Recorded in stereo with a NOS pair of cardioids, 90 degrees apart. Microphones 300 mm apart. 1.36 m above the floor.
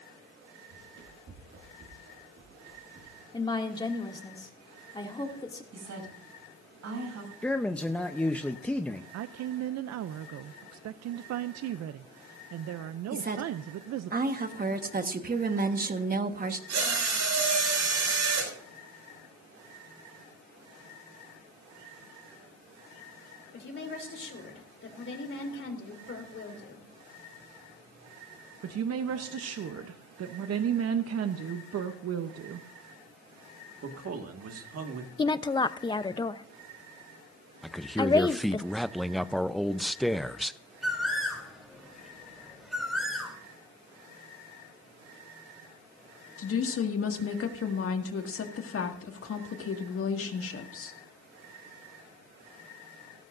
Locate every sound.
0.7 s running footsteps: 55° right, 4.5 m; by 3.2 s 40° right, 5 m
3.3 s a woman speaking: 15° left, 2.5 m
5.7 s a woman speaking: 60° right, 5.5 m
7.4 s a man speaking: 5° left, 0.7 m
9.1 s a woman speaking: 60° right, 0.6 m
13.1 s a woman speaking: 30° right, 1.4 m
16.7 s a drill: 60° right, 6.5 m
23.5 s a woman speaking: 40° left, 3.5 m
28.6 s a woman speaking: 55° right, 0.9 m
33.8 s a man speaking: 55° right, 1.9 m
35.2 s a woman speaking: 15° left, 0.7 m
37.6 s a man speaking: straight ahead, 0.6 m
40.8 s a bird: straight ahead, 3 m
46.4 s a woman speaking: 45° left, 2.0 m